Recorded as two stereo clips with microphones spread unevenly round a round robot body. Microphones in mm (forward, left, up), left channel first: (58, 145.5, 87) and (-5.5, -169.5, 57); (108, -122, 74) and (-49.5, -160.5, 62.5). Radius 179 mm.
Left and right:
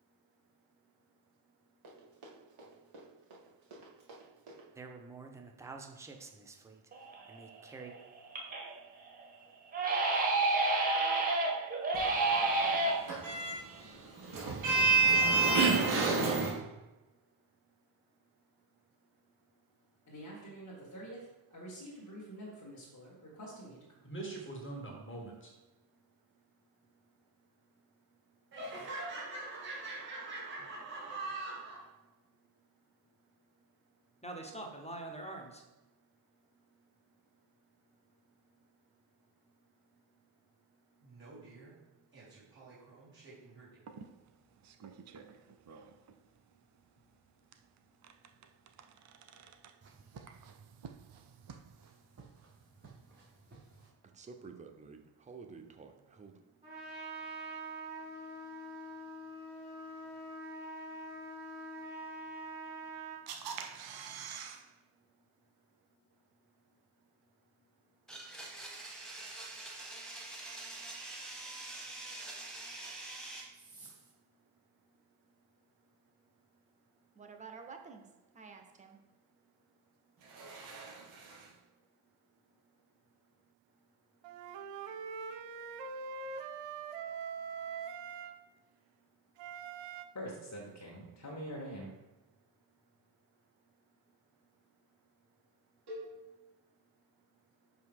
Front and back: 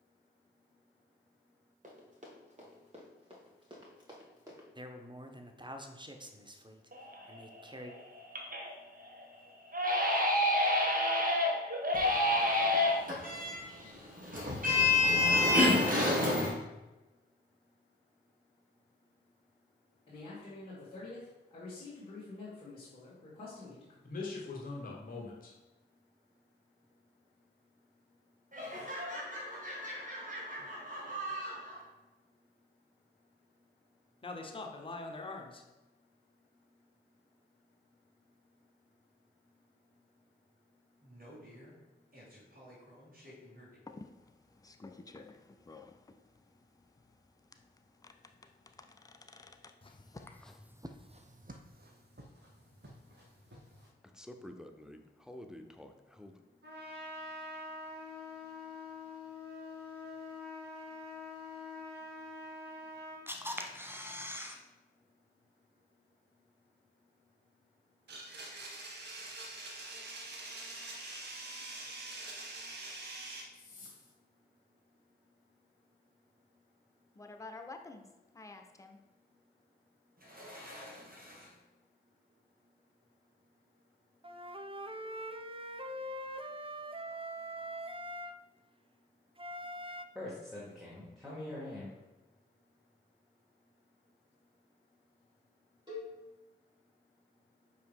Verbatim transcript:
There were more than a thousand ships in this fleet, and they carried... In the afternoon of the thirtieth, I received a brief note from Miss Fuller requesting me to... The mischief was done in a moment. Now they stop and lie on their arms. No, dear, answered Polychrome, shaking her head. Squeaky check. Wrong. At supper that night, Holiday Talk held What about our weapons? I asked him. First, said the king, tell me your name.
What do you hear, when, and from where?
1.8 s running footsteps: 125° right, 3.5 m; by 4.7 s 95° right, 3.5 m
4.8 s a man speaking: 165° right, 0.9 m
6.9 s a baby crying: 160° right, 1.4 m
11.9 s a sliding door: 130° right, 3 m
15.5 s throat clearing: 130° right, 1.8 m
20.1 s a man speaking: 60° left, 1.7 m
24.0 s a man speaking: 30° left, 1.8 m
28.5 s laughter: 145° right, 2 m
34.2 s a man speaking: 20° left, 1.0 m
41.0 s a man speaking: 150° right, 3.5 m
43.9 s a squeak: 55° right, 0.7 m
49.8 s footsteps: 40° right, 1.0 m; by 53.9 s 165° right, 2.5 m
54.0 s a man speaking: 95° right, 0.8 m
56.6 s a trumpet: 170° right, 3 m
63.3 s a camera shutter: 90° right, 1.1 m
68.1 s a blender: 165° left, 0.7 m
73.5 s a whoosh: 15° right, 3 m
77.2 s a woman speaking: 55° right, 1.0 m
80.2 s a sliding door: 135° right, 2 m
84.2 s a flute: 105° right, 0.5 m
90.2 s a man speaking: 110° left, 1.2 m
95.9 s a cowbell: 105° right, 4 m